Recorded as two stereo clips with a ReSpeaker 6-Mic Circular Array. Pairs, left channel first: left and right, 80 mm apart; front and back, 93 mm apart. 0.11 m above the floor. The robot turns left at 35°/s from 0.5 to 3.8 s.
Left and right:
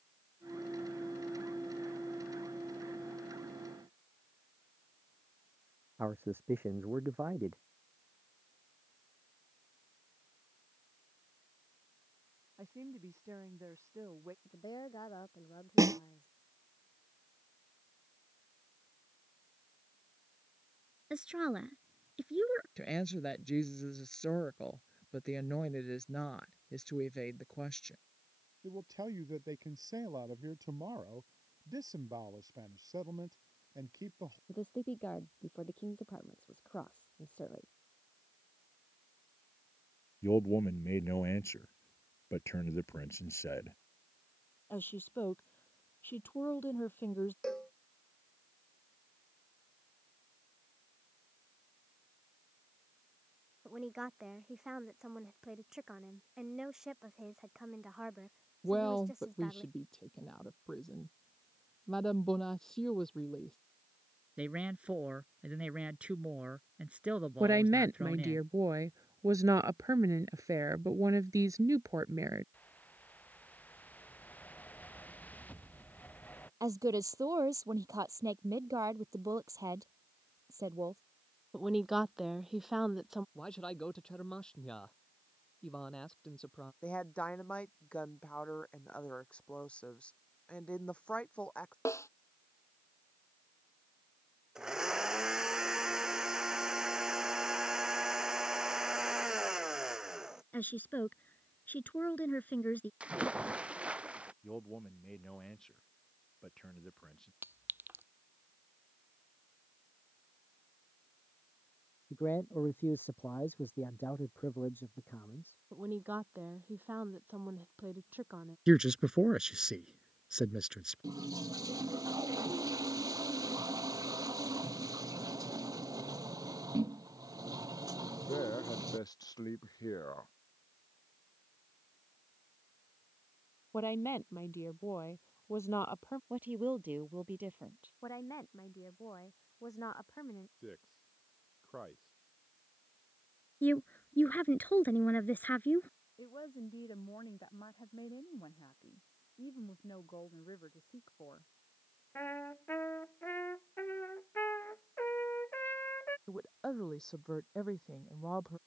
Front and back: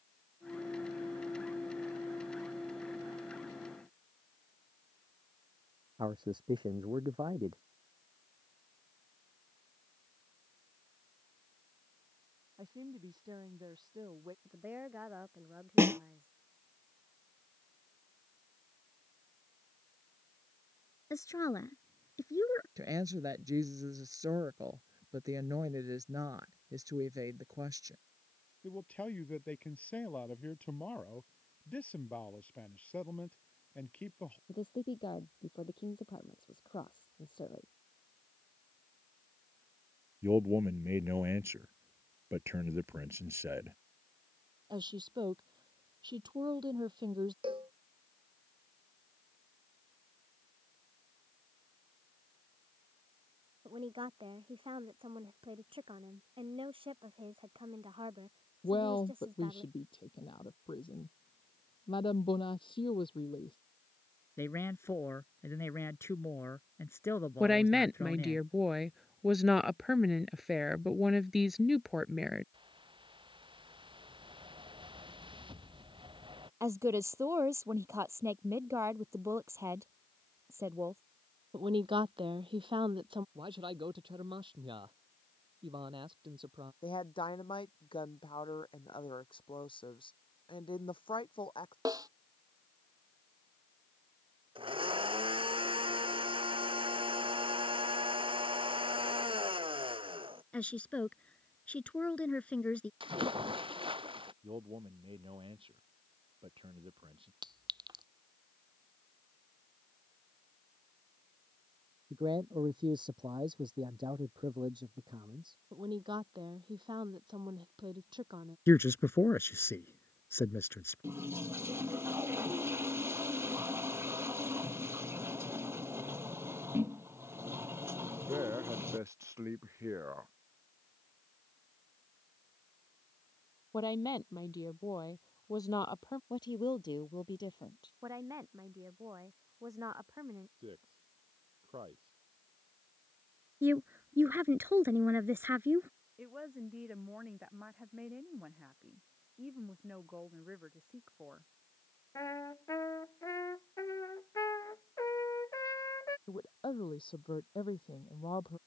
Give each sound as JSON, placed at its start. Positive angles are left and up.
{"t": 6.0, "sound": "a man speaking", "azimuth_deg": -150}
{"t": 12.6, "sound": "a woman speaking", "azimuth_deg": -140}
{"t": 14.4, "sound": "a woman speaking", "azimuth_deg": 110}
{"t": 15.8, "sound": "a snare drum", "azimuth_deg": -120}
{"t": 21.1, "sound": "a woman speaking", "azimuth_deg": -15}
{"t": 22.8, "sound": "a woman speaking", "azimuth_deg": 170}
{"t": 28.6, "sound": "a man speaking", "azimuth_deg": -70}
{"t": 34.5, "sound": "a woman speaking", "azimuth_deg": 20}
{"t": 40.2, "sound": "a man speaking", "azimuth_deg": 130}
{"t": 44.7, "sound": "a woman speaking", "azimuth_deg": 150}
{"t": 47.4, "sound": "a cowbell", "azimuth_deg": 170}
{"t": 53.6, "sound": "a woman speaking", "azimuth_deg": -175}
{"t": 58.6, "sound": "a woman speaking", "azimuth_deg": 5}
{"t": 64.4, "sound": "a man speaking", "azimuth_deg": -30}
{"t": 67.4, "sound": "a woman speaking", "azimuth_deg": -95}
{"t": 72.5, "sound": "a whoosh", "azimuth_deg": 160}
{"t": 76.6, "sound": "a woman speaking", "azimuth_deg": -125}
{"t": 81.5, "sound": "a woman speaking", "azimuth_deg": -175}
{"t": 83.3, "sound": "a man speaking", "azimuth_deg": 170}
{"t": 86.8, "sound": "a woman speaking", "azimuth_deg": 15}
{"t": 91.8, "sound": "a snare drum", "azimuth_deg": 135}
{"t": 94.5, "sound": "a blender", "azimuth_deg": -170}
{"t": 100.5, "sound": "a woman speaking", "azimuth_deg": 55}
{"t": 103.0, "sound": "a splash", "azimuth_deg": -165}
{"t": 104.4, "sound": "a man speaking", "azimuth_deg": 175}
{"t": 107.4, "sound": "a clink", "azimuth_deg": -150}
{"t": 112.1, "sound": "a man speaking", "azimuth_deg": 155}
{"t": 115.7, "sound": "a woman speaking", "azimuth_deg": -155}
{"t": 118.7, "sound": "a man speaking", "azimuth_deg": -20}
{"t": 121.0, "sound": "a toilet flushing", "azimuth_deg": -120}
{"t": 128.0, "sound": "a man speaking", "azimuth_deg": 125}
{"t": 133.7, "sound": "a woman speaking", "azimuth_deg": 40}
{"t": 136.3, "sound": "a woman speaking", "azimuth_deg": -25}
{"t": 138.0, "sound": "a woman speaking", "azimuth_deg": 130}
{"t": 140.6, "sound": "a man speaking", "azimuth_deg": 180}
{"t": 143.6, "sound": "a woman speaking", "azimuth_deg": 135}
{"t": 146.2, "sound": "a woman speaking", "azimuth_deg": 100}
{"t": 152.2, "sound": "a trumpet", "azimuth_deg": 35}
{"t": 156.3, "sound": "a woman speaking", "azimuth_deg": 5}